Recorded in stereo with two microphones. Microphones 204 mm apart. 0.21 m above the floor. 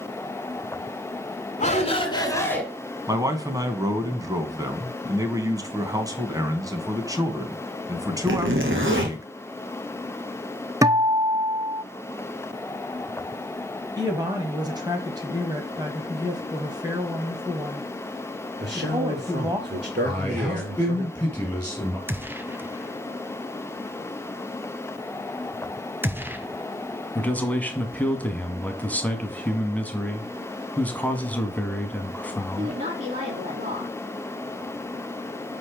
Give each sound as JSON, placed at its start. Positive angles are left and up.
{"t": 1.6, "sound": "a shout", "side_deg": 40, "distance_m": 2.0}
{"t": 3.1, "sound": "a man speaking", "side_deg": -15, "distance_m": 1.4}
{"t": 8.3, "sound": "a zipper", "side_deg": -75, "distance_m": 2.5}
{"t": 10.8, "sound": "a guitar", "side_deg": -15, "distance_m": 0.7}
{"t": 14.0, "sound": "a woman speaking", "side_deg": -20, "distance_m": 1.5}
{"t": 18.6, "sound": "a man speaking", "side_deg": -55, "distance_m": 3.5}
{"t": 20.0, "sound": "a man speaking", "side_deg": 5, "distance_m": 4.0}
{"t": 22.1, "sound": "a gunshot", "side_deg": -10, "distance_m": 0.6}
{"t": 27.1, "sound": "a man speaking", "side_deg": 5, "distance_m": 1.4}
{"t": 32.6, "sound": "a woman speaking", "side_deg": -45, "distance_m": 3.0}